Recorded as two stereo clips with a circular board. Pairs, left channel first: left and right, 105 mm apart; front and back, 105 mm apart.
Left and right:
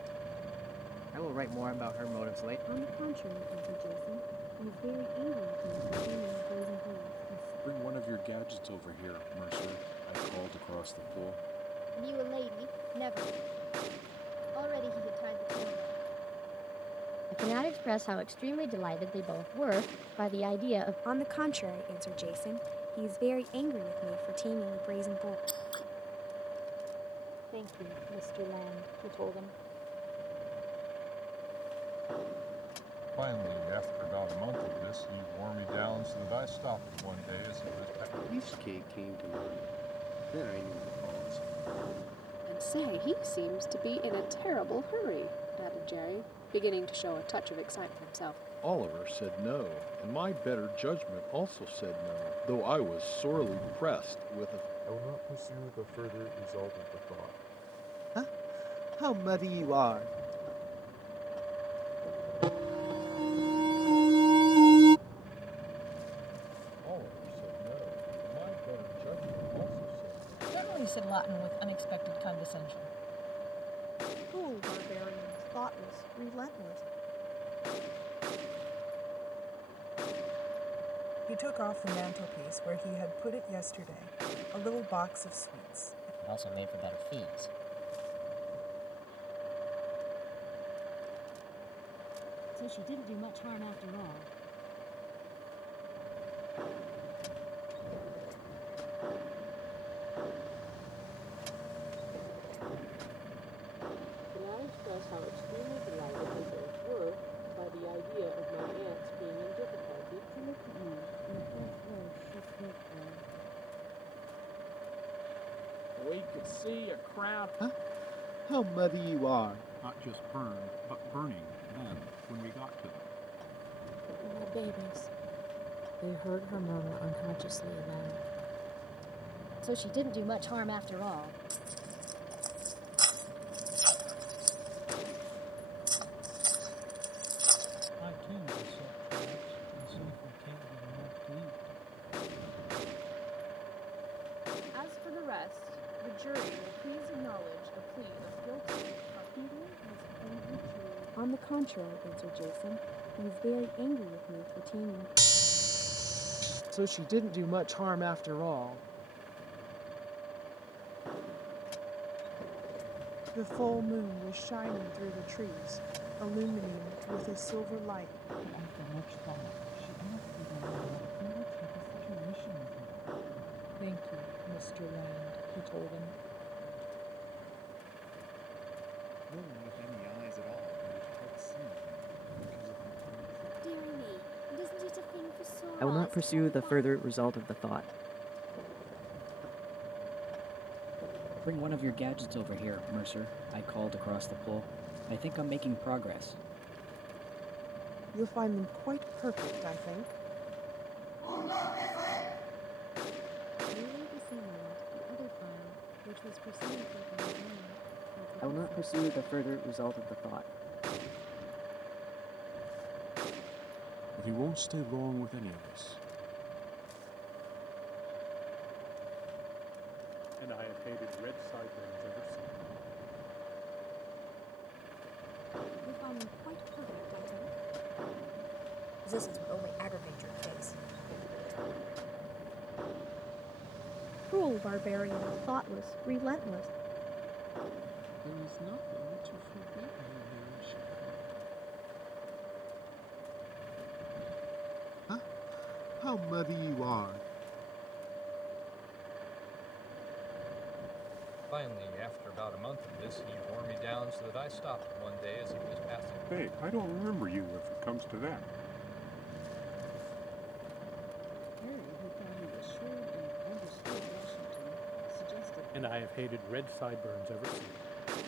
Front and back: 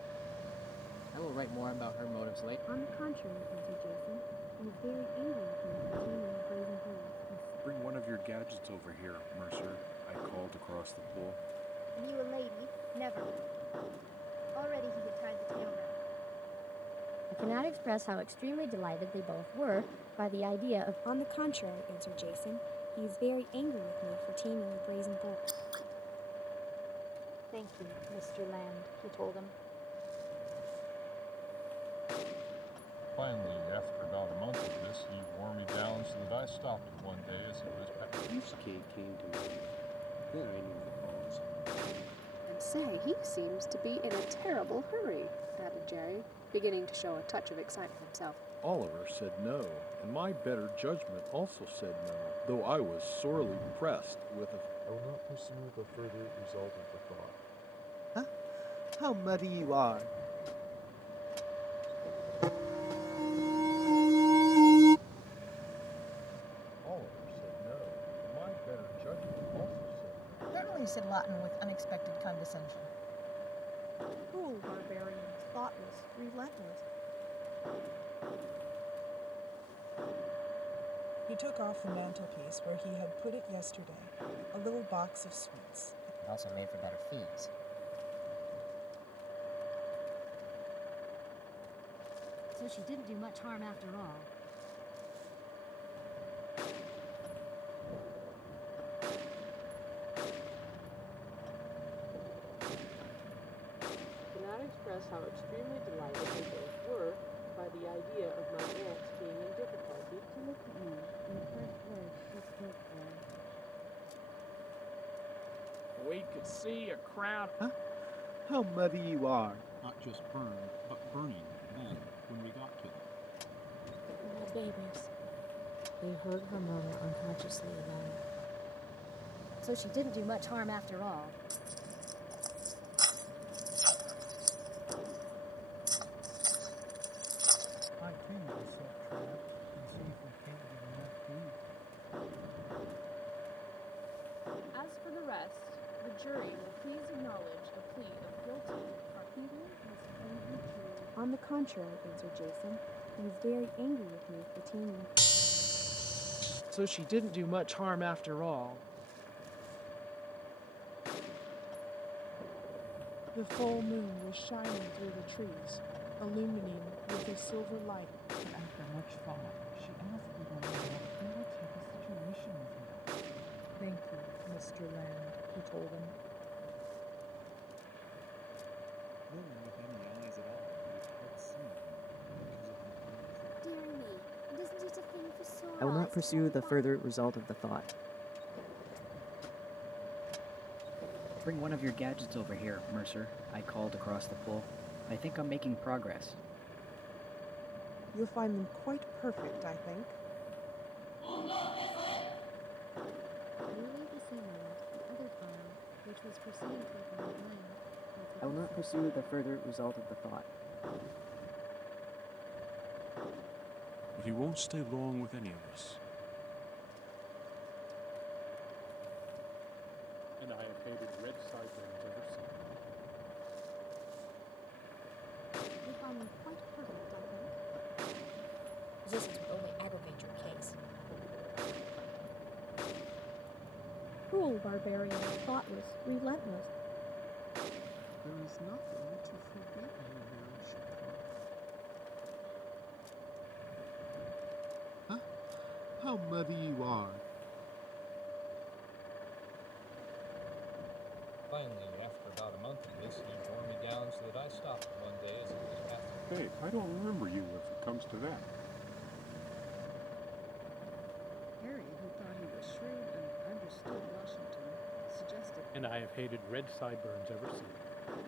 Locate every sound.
1.1 s a man speaking: 30° right
2.7 s a woman speaking: 75° right
7.6 s a man speaking: 115° left
12.0 s a woman speaking: 120° right
17.3 s a woman speaking: 150° left
21.1 s a woman speaking: 5° right
25.5 s scissors: 130° left
27.5 s a woman speaking: 85° right
33.2 s a man speaking: 40° right
38.2 s a man speaking: 5° left
42.5 s a woman speaking: 130° left
48.6 s a man speaking: 140° left
54.9 s a man speaking: 150° right
58.1 s a man speaking: 135° right
62.4 s an alarm: 125° right
66.8 s a man speaking: 80° right
70.5 s a woman speaking: 55° left
74.3 s a woman speaking: 135° left
81.3 s a woman speaking: 160° left
86.2 s a man speaking: 55° left
92.6 s a woman speaking: 90° left
104.2 s a woman speaking: 80° right
110.3 s a woman speaking: 100° left
116.0 s a woman speaking: 90° left
117.6 s a man speaking: 120° left
119.8 s a man speaking: 160° right
124.2 s a woman speaking: 40° left
129.6 s a woman speaking: 125° right
131.5 s tearing paper: 130° right
138.0 s a man speaking: 115° right
144.7 s a woman speaking: 40° right
149.4 s a woman speaking: 140° left
151.2 s a woman speaking: 120° left
155.2 s a chime: 40° right
156.7 s a woman speaking: 100° right
163.3 s a woman speaking: 30° right
168.4 s a woman speaking: 85° left
173.8 s a woman speaking: 60° left
179.3 s a man speaking: 175° right
183.6 s a woman speaking: 55° left
185.8 s a man speaking: 25° left
191.4 s a man speaking: 100° right
198.1 s a woman speaking: 50° right
201.2 s a shout: 30° left
203.7 s a woman speaking: 135° right
208.4 s a man speaking: 45° left
214.2 s a man speaking: 90° right
220.4 s a man speaking: 145° left
225.8 s a woman speaking: 50° left
229.1 s a woman speaking: 30° left
234.3 s a woman speaking: 10° right
238.2 s a woman speaking: 60° right
245.1 s a man speaking: 145° left
251.5 s a man speaking: 5° left
256.3 s a man speaking: 150° right
261.6 s a woman speaking: 90° left
265.7 s a man speaking: 55° right